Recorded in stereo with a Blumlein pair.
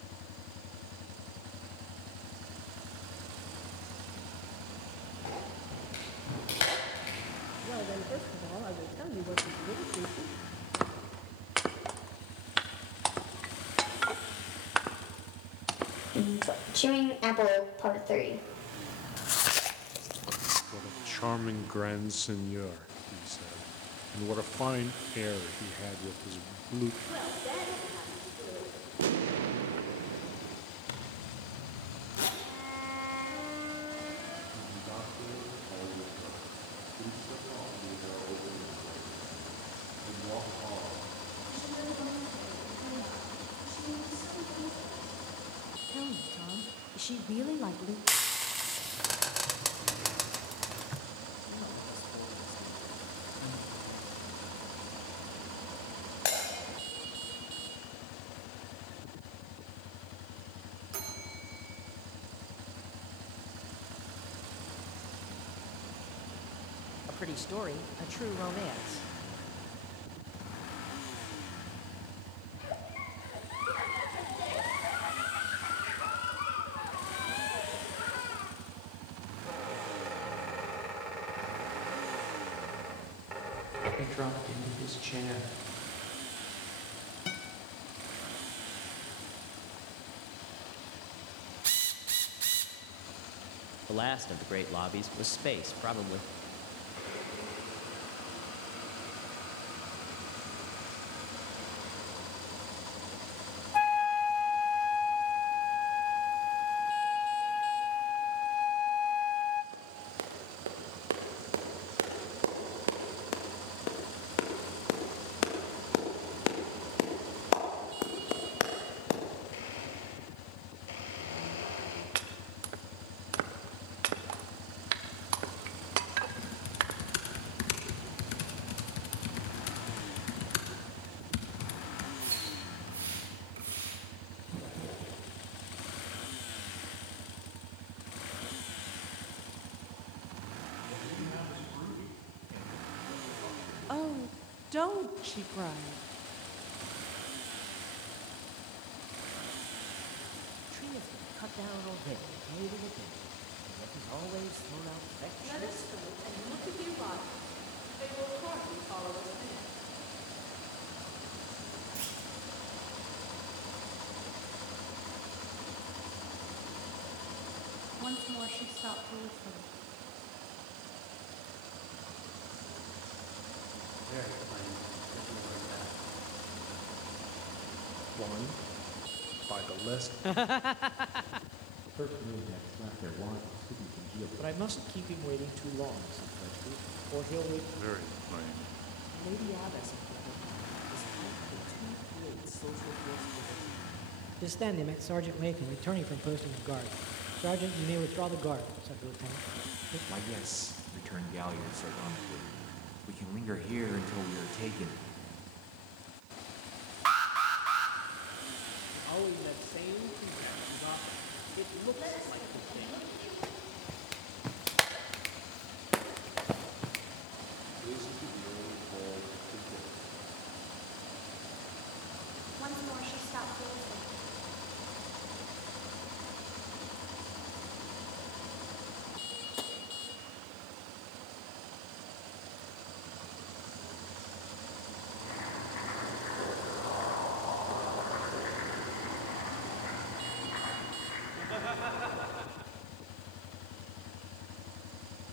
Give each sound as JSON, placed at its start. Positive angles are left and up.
{"t": 5.2, "sound": "a clap", "azimuth_deg": 65, "distance_m": 9.5}
{"t": 7.6, "sound": "a woman speaking", "azimuth_deg": -15, "distance_m": 1.9}
{"t": 9.4, "sound": "chopping", "azimuth_deg": -5, "distance_m": 1.1}
{"t": 16.1, "sound": "chewing", "azimuth_deg": 40, "distance_m": 0.7}
{"t": 20.7, "sound": "a man speaking", "azimuth_deg": 15, "distance_m": 0.8}
{"t": 27.0, "sound": "a woman speaking", "azimuth_deg": 15, "distance_m": 7.0}
{"t": 29.0, "sound": "an explosion", "azimuth_deg": -60, "distance_m": 1.1}
{"t": 30.9, "sound": "a zipper", "azimuth_deg": 65, "distance_m": 1.9}
{"t": 32.4, "sound": "a violin", "azimuth_deg": 50, "distance_m": 5.5}
{"t": 34.5, "sound": "a man speaking", "azimuth_deg": -35, "distance_m": 4.0}
{"t": 41.5, "sound": "a woman speaking", "azimuth_deg": 65, "distance_m": 10.0}
{"t": 45.9, "sound": "a woman speaking", "azimuth_deg": 35, "distance_m": 1.8}
{"t": 48.1, "sound": "frying", "azimuth_deg": 0, "distance_m": 1.6}
{"t": 51.5, "sound": "a man speaking", "azimuth_deg": 65, "distance_m": 1.9}
{"t": 56.2, "sound": "breaking glass", "azimuth_deg": 50, "distance_m": 6.0}
{"t": 60.9, "sound": "a bell", "azimuth_deg": -35, "distance_m": 4.0}
{"t": 67.1, "sound": "a man speaking", "azimuth_deg": 15, "distance_m": 1.5}
{"t": 72.5, "sound": "a giggle", "azimuth_deg": 55, "distance_m": 1.3}
{"t": 79.5, "sound": "a squeak", "azimuth_deg": -5, "distance_m": 7.5}
{"t": 84.0, "sound": "a woman speaking", "azimuth_deg": 5, "distance_m": 4.5}
{"t": 87.3, "sound": "a guitar", "azimuth_deg": 35, "distance_m": 1.5}
{"t": 91.6, "sound": "a drill", "azimuth_deg": -60, "distance_m": 1.1}
{"t": 93.9, "sound": "a man speaking", "azimuth_deg": 50, "distance_m": 0.8}
{"t": 97.0, "sound": "a blender", "azimuth_deg": 45, "distance_m": 6.5}
{"t": 103.7, "sound": "a flute", "azimuth_deg": 25, "distance_m": 0.9}
{"t": 109.7, "sound": "a clap", "azimuth_deg": -60, "distance_m": 1.8}
{"t": 113.3, "sound": "a clap", "azimuth_deg": 45, "distance_m": 2.0}
{"t": 119.5, "sound": "a blender", "azimuth_deg": 60, "distance_m": 2.0}
{"t": 122.2, "sound": "chopping", "azimuth_deg": -50, "distance_m": 1.0}
{"t": 126.3, "sound": "typing on a keyboard", "azimuth_deg": 45, "distance_m": 1.6}
{"t": 132.2, "sound": "a splash", "azimuth_deg": -70, "distance_m": 3.5}
{"t": 134.4, "sound": "crumpling", "azimuth_deg": -40, "distance_m": 6.5}
{"t": 140.9, "sound": "a man speaking", "azimuth_deg": -55, "distance_m": 3.5}
{"t": 143.9, "sound": "a woman speaking", "azimuth_deg": -10, "distance_m": 1.4}
{"t": 150.6, "sound": "a man speaking", "azimuth_deg": -40, "distance_m": 1.8}
{"t": 155.4, "sound": "a woman speaking", "azimuth_deg": 0, "distance_m": 7.0}
{"t": 161.9, "sound": "a clunk", "azimuth_deg": -55, "distance_m": 3.0}
{"t": 168.0, "sound": "a woman speaking", "azimuth_deg": -30, "distance_m": 2.5}
{"t": 174.1, "sound": "a man speaking", "azimuth_deg": -30, "distance_m": 4.5}
{"t": 178.2, "sound": "a man speaking", "azimuth_deg": -20, "distance_m": 2.0}
{"t": 180.2, "sound": "laughter", "azimuth_deg": 25, "distance_m": 0.6}
{"t": 182.0, "sound": "a man speaking", "azimuth_deg": 10, "distance_m": 3.0}
{"t": 184.4, "sound": "a man speaking", "azimuth_deg": -35, "distance_m": 2.0}
{"t": 187.8, "sound": "a man speaking", "azimuth_deg": -45, "distance_m": 0.8}
{"t": 189.1, "sound": "a woman speaking", "azimuth_deg": 45, "distance_m": 1.8}
{"t": 194.4, "sound": "a man speaking", "azimuth_deg": -35, "distance_m": 1.5}
{"t": 200.1, "sound": "a man speaking", "azimuth_deg": -5, "distance_m": 3.0}
{"t": 207.1, "sound": "an alarm", "azimuth_deg": -25, "distance_m": 3.0}
{"t": 208.9, "sound": "a man speaking", "azimuth_deg": 65, "distance_m": 0.7}
{"t": 212.0, "sound": "a woman speaking", "azimuth_deg": 35, "distance_m": 9.5}
{"t": 213.4, "sound": "a clap", "azimuth_deg": -5, "distance_m": 1.3}
{"t": 217.8, "sound": "a man speaking", "azimuth_deg": -20, "distance_m": 5.5}
{"t": 222.6, "sound": "a woman speaking", "azimuth_deg": -25, "distance_m": 6.0}
{"t": 229.6, "sound": "tapping", "azimuth_deg": 25, "distance_m": 1.5}
{"t": 235.2, "sound": "boiling", "azimuth_deg": 55, "distance_m": 6.5}
{"t": 241.3, "sound": "laughter", "azimuth_deg": -30, "distance_m": 5.5}